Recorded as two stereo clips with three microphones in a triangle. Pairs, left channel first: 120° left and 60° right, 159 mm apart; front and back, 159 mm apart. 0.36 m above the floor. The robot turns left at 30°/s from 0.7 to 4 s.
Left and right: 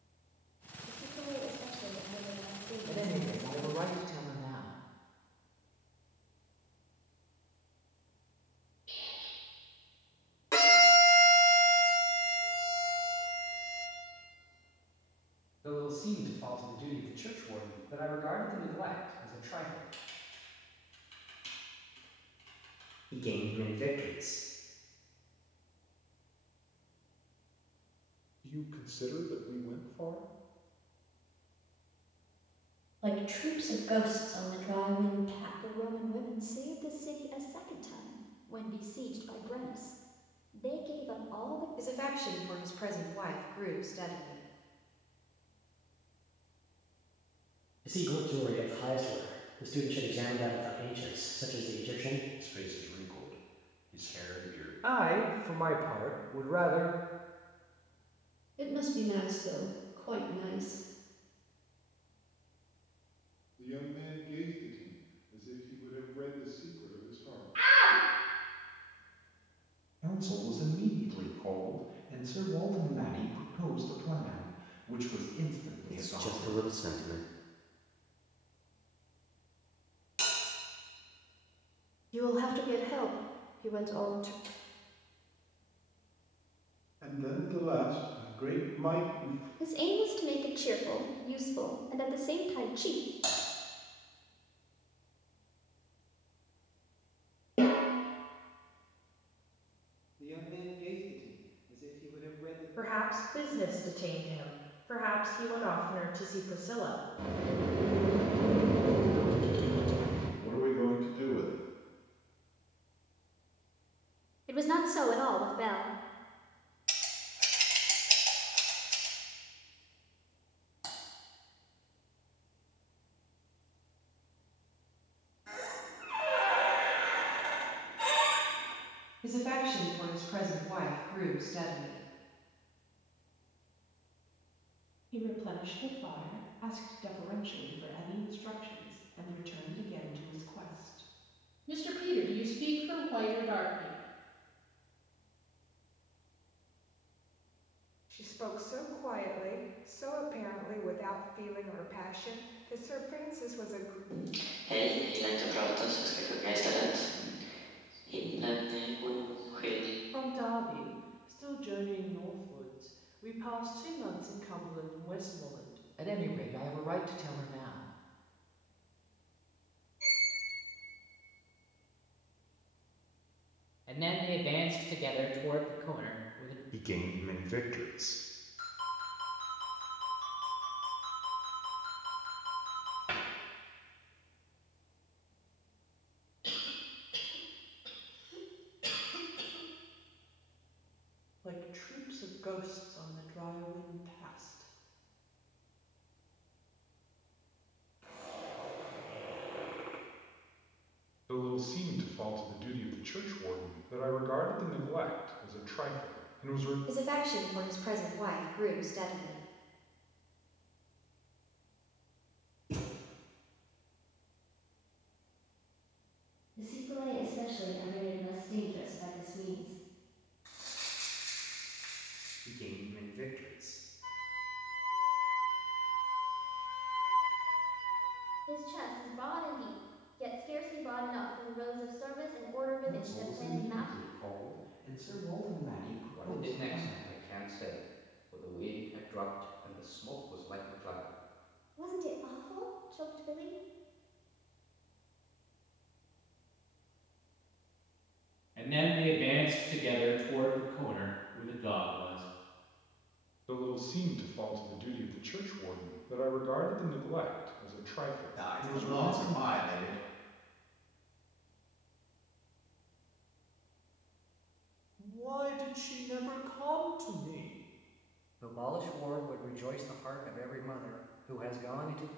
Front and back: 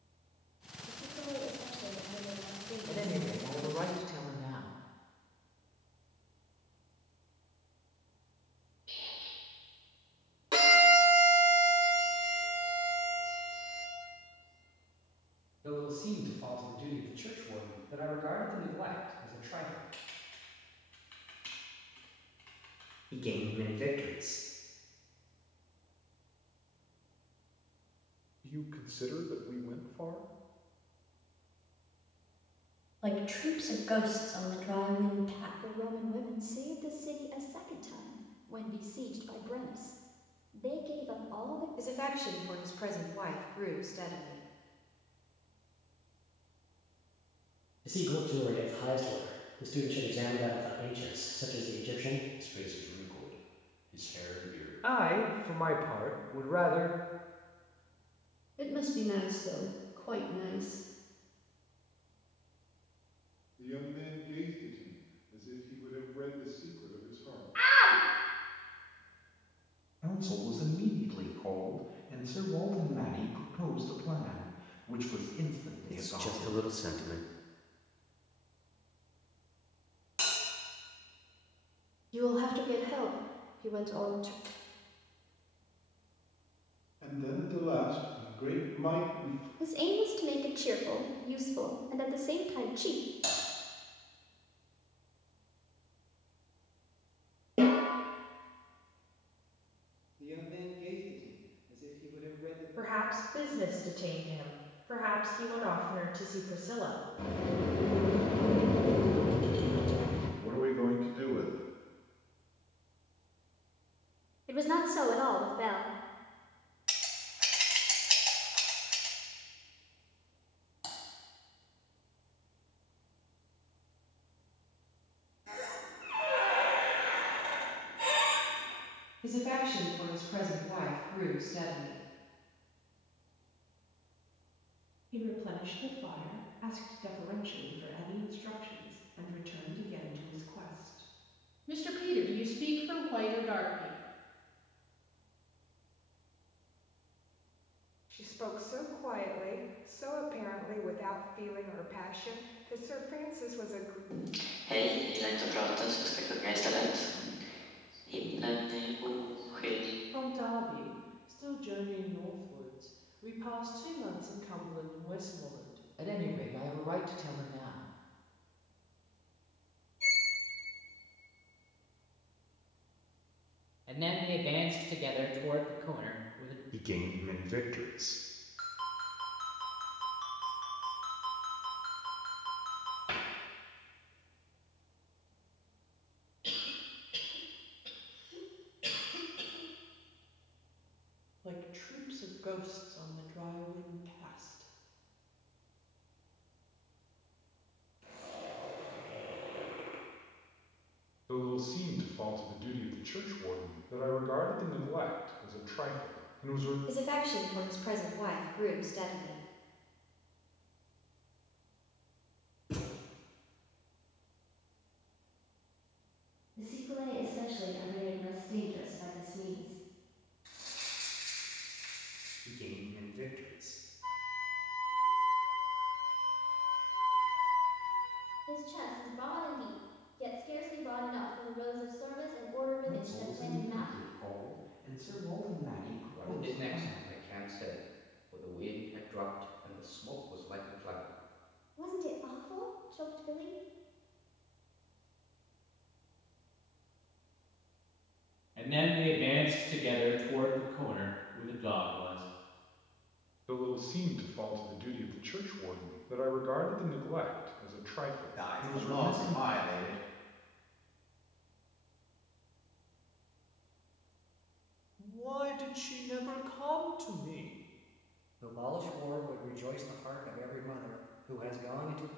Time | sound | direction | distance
0.9 | a woman speaking | 15° left | 1.0 m
2.9 | a woman speaking | 65° right | 1.3 m
8.9 | a squeak | 155° left | 1.7 m
10.5 | a violin | 170° left | 0.8 m
15.6 | a man speaking | 175° left | 2.5 m
19.9 | typing on a keyboard | 80° left | 1.9 m
23.1 | a man speaking | 110° left | 1.3 m
28.4 | a man speaking | 110° left | 1.0 m
33.0 | a woman speaking | 90° right | 2.5 m
35.6 | a woman speaking | 145° left | 1.0 m
41.8 | a woman speaking | 60° left | 1.1 m
47.9 | a man speaking | 45° left | 1.4 m
52.4 | a man speaking | 15° left | 2 m
54.8 | a man speaking | 60° right | 0.8 m
58.6 | a woman speaking | 75° right | 1.4 m
63.6 | a man speaking | 70° left | 3.5 m
67.5 | a shout | 80° right | 1.5 m
70.0 | a man speaking | 75° right | 1.6 m
75.9 | a man speaking | 85° right | 0.9 m
80.2 | a bell | 105° left | 2.5 m
82.1 | a woman speaking | 170° left | 0.8 m
84.4 | tearing paper | 70° right | 1.7 m
87.0 | a man speaking | 5° left | 2 m
89.6 | a woman speaking | 140° left | 0.9 m
93.2 | typing on a keyboard | 175° left | 3 m
97.6 | a snare drum | 150° left | 1.7 m
100.2 | a man speaking | 165° right | 3 m
102.8 | a woman speaking | straight behind | 1.2 m
107.2 | a sliding door | 30° right | 0.8 m
110.4 | a man speaking | 105° left | 2.5 m
114.5 | a woman speaking | 130° right | 0.8 m
116.9 | scissors | 95° right | 0.8 m
120.8 | typing on a keyboard | 50° left | 1.5 m
125.5 | a squeak | 155° right | 3 m
129.2 | a woman speaking | 30° left | 2.0 m
135.1 | a woman speaking | 170° left | 3 m
141.7 | a woman speaking | 105° right | 1.9 m
148.1 | a woman speaking | 65° left | 1.0 m
154.1 | singing | 95° right | 2 m
160.1 | a woman speaking | 135° right | 1.4 m
166.0 | a woman speaking | 140° right | 1.3 m
170.0 | a violin | 135° right | 2.5 m
173.9 | a man speaking | 155° left | 1.0 m
176.7 | a man speaking | 160° left | 0.8 m
178.6 | a ringtone | 90° left | 2 m
183.1 | a cupboard door | 130° right | 2 m
186.4 | a cough | straight behind | 1.8 m
191.4 | a woman speaking | straight behind | 1.4 m
198.0 | a zipper | 160° right | 1.9 m
201.3 | a man speaking | 40° left | 1.3 m
206.9 | a woman speaking | 15° right | 1.2 m
212.7 | a thud | 95° right | 1.6 m
216.6 | a woman speaking | 110° left | 2.5 m
220.4 | crumpling | 170° right | 3 m
222.4 | a man speaking | 175° left | 1.7 m
224.0 | a flute | 130° left | 1.9 m
228.5 | a woman speaking | 15° left | 1.6 m
232.8 | a man speaking | 75° left | 3 m
236.2 | a man speaking | 170° left | 1.6 m
241.8 | a woman speaking | 35° right | 1.0 m
248.6 | a man speaking | 140° left | 2 m
253.5 | a man speaking | 105° left | 1.2 m
258.4 | a man speaking | 75° left | 1.8 m
265.0 | a man speaking | 95° right | 0.9 m
268.4 | a man speaking | 160° right | 1.2 m